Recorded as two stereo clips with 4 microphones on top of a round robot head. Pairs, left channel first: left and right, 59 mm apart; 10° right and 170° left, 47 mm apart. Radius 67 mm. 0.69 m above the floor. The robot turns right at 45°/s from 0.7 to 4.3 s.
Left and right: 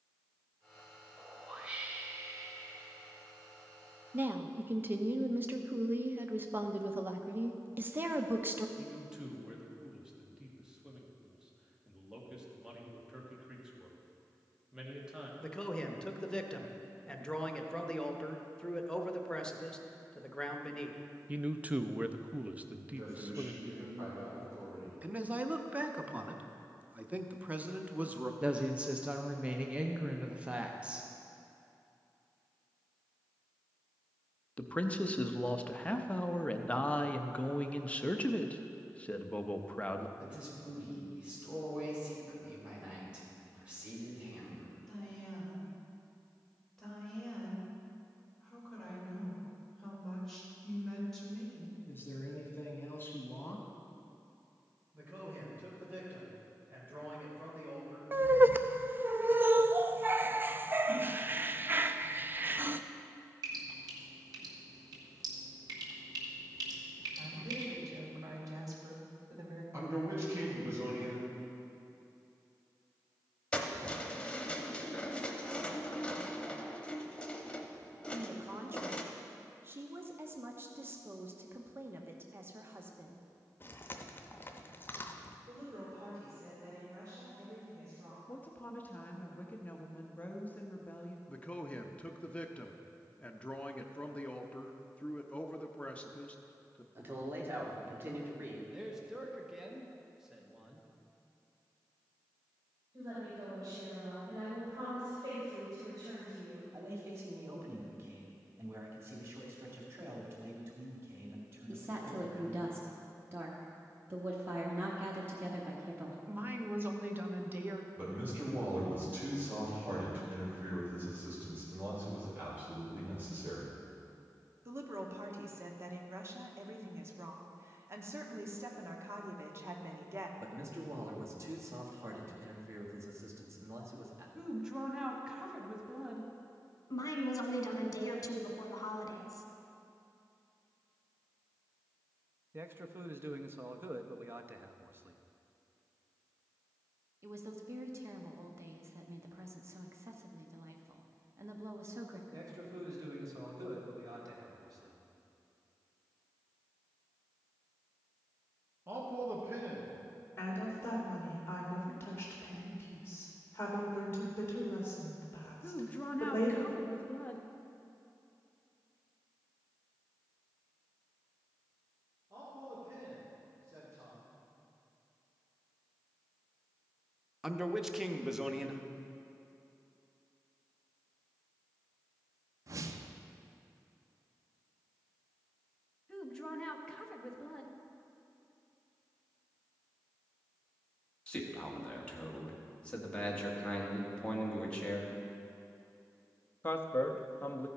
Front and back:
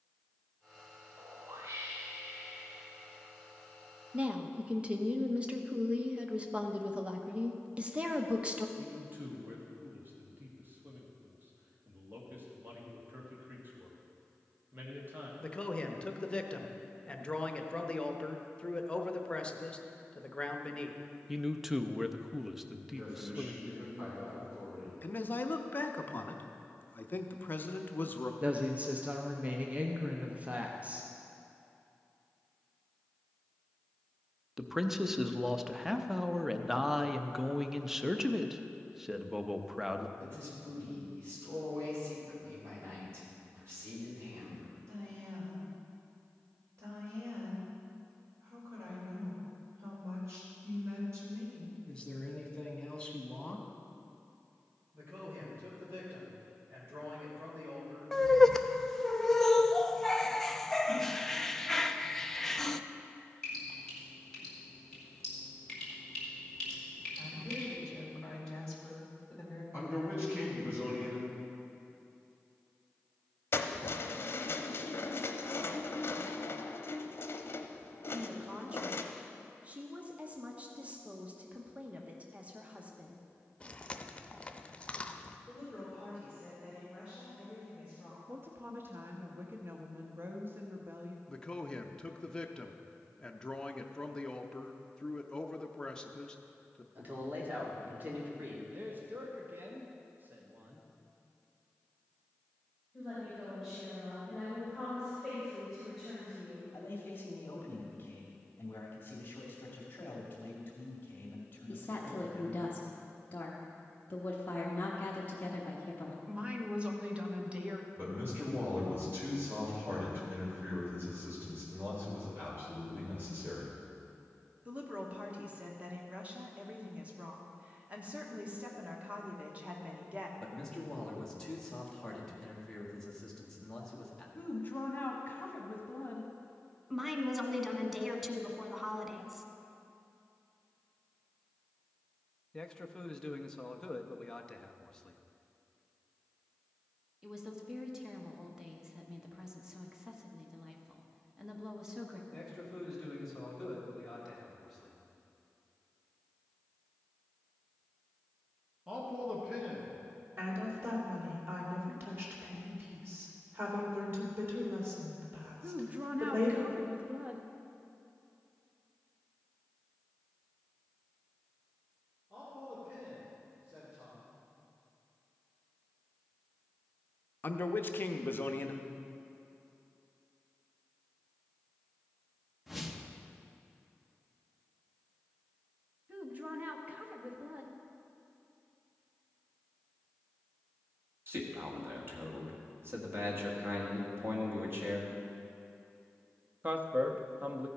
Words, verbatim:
Now, he continued when Mister Cooley had responded with alacrity, "is there a bookstore—" Even, too, where the coolest and deepest swimming pools in the locust muddy of Turkey Creeks were. Many a time the Kohen took the victim, and drawing it from the altar, threw it over the precipice to the ground beneath. He knew, too, where the coolest and deepest swimming pools were. And as I look back upon it, I think the president was right. Does he insist on remaining ignorant of the facts? "The princess has lost a half hour, and I am going in search of it," said Bobo proudly. "But this booty he stole away secretly by night and proceeded hammer." Diane, Diane, how could I know how much you meant to me? Is there anything else you want? The Kohen took the victim, and drawing it from the altar... "Not clearly, Joe," cried Jasper, for the very... "Under which king, Bezonia?" On the contrary, she was as much disposed to complain of it as her husband. The Liberal Party said that in Russia everything is wrong. Once upon a time a wicked nobleman rose in rebellion. The Kohen took the victim, and drawing it from the altar, threw it over the precipice to... Until the late hour, he continued to read. "There's Dirk again," said one. "You let me go and cheer him up, and I will promise faithfully to return to you." I lay facing the opening of the cave, and where I could see the short stretch of trail which lay between the cave and the turn of the He sat till it grew dusk, dark, the wood fire not gathered together by Kippa. Mine was only done a day or... But Mister Waller was too soft-hearted to interfere with his assistance unless it was absolutely necessary. The Liberal Party said that in Russia everything is wrong, and certainly Stepan Arkadyevitch had many debts. But Mister Waller was too soft-hearted to interfere with his assistance unless it was... Too drawn out, covered with blood. Mine was only done a day or two before the holidays. The extra food is doing us all good, but we ought to have more sleep. It was those very terrible old days that made the present so excessively delightful, and the blow was so great. The extra food is doing us all good, but we ought to have more sleep. I'll pull the pin. And of that money I never touched penny piece, having learned a bitter lesson in the past. Too drawn but out, later... covered with blood. "I'll pull the pin," said Tom. "Under which king, Bezonian?" "Too drawn out, covered with blood." "Sit down there, Toad," said the Badger kindly, pointing to a chair. Cuthbert humbly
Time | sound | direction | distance
1.2 | a whoosh | 175° left | 1.0 m
4.1 | a woman speaking | 140° right | 0.8 m
8.8 | a man speaking | 165° right | 1.6 m
15.4 | a man speaking | 25° left | 0.9 m
21.3 | a man speaking | 115° right | 0.6 m
22.9 | a man speaking | 125° right | 2.5 m
25.0 | a man speaking | 35° right | 0.7 m
28.4 | a woman speaking | 150° right | 0.7 m
34.6 | a man speaking | 105° left | 0.7 m
40.2 | a man speaking | 160° right | 4 m
44.9 | a woman speaking | 175° left | 3.5 m
51.9 | a man speaking | 60° left | 1.2 m
54.9 | a man speaking | 150° right | 3.5 m
58.1 | laughter | 85° right | 0.5 m
63.4 | dripping | 85° right | 1.9 m
67.2 | a woman speaking | 85° right | 2.5 m
69.7 | a man speaking | 135° right | 4 m
73.5 | keys jangling | 15° left | 0.7 m
78.0 | a woman speaking | 135° right | 0.9 m
83.6 | chewing | 50° left | 0.7 m
85.5 | a woman speaking | 120° right | 3 m
88.3 | a woman speaking | 145° left | 0.9 m
91.3 | a man speaking | 45° left | 0.6 m
97.0 | a man speaking | 140° right | 1.7 m
98.7 | a man speaking | 170° right | 1.1 m
102.9 | a woman speaking | 115° right | 3.5 m
106.7 | a man speaking | 50° right | 2 m
111.7 | a woman speaking | 55° right | 1.1 m
116.3 | a woman speaking | 130° right | 1.2 m
118.0 | a man speaking | 145° right | 3.5 m
124.7 | a woman speaking | 130° right | 1.2 m
130.4 | a man speaking | 85° right | 1.7 m
134.3 | a woman speaking | 20° right | 1.4 m
136.9 | a woman speaking | 90° left | 1.3 m
142.5 | a man speaking | 75° right | 0.6 m
147.2 | a woman speaking | 115° right | 1.0 m
152.3 | a man speaking | 95° right | 1.8 m
158.9 | a man speaking | 120° right | 1.3 m
160.4 | a woman speaking | 135° left | 2.5 m
165.6 | a woman speaking | 135° left | 0.7 m
172.3 | a man speaking | 125° right | 2.5 m
177.4 | a man speaking | 10° right | 0.7 m
182.7 | a whoosh | 105° right | 0.6 m
186.1 | a woman speaking | 160° left | 1.2 m
191.3 | a man speaking | 155° left | 1.6 m
196.6 | a man speaking | 135° left | 0.8 m